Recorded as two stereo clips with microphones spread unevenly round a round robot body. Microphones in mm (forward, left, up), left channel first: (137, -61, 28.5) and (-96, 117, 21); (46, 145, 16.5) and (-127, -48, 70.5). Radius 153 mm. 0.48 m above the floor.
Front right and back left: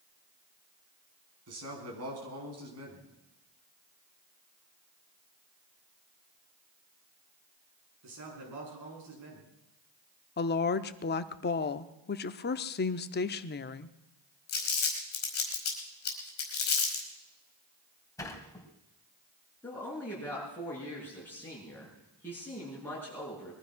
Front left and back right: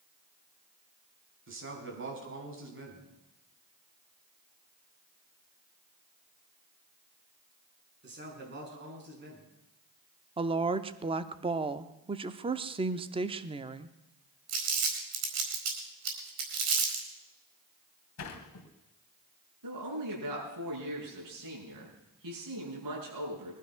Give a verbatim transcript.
The South had lost almost as many. The South had lost almost as many. A large black ball, which at first seemed stationary. Though only about four years their senior, he seemed much older.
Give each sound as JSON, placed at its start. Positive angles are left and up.
{"t": 1.5, "sound": "a man speaking", "azimuth_deg": -175, "distance_m": 5.0}
{"t": 8.0, "sound": "a man speaking", "azimuth_deg": 180, "distance_m": 6.0}
{"t": 10.4, "sound": "a woman speaking", "azimuth_deg": -60, "distance_m": 0.8}
{"t": 14.5, "sound": "crumpling", "azimuth_deg": -95, "distance_m": 4.5}
{"t": 18.2, "sound": "a sliding door", "azimuth_deg": 40, "distance_m": 2.5}
{"t": 19.6, "sound": "a woman speaking", "azimuth_deg": -120, "distance_m": 6.0}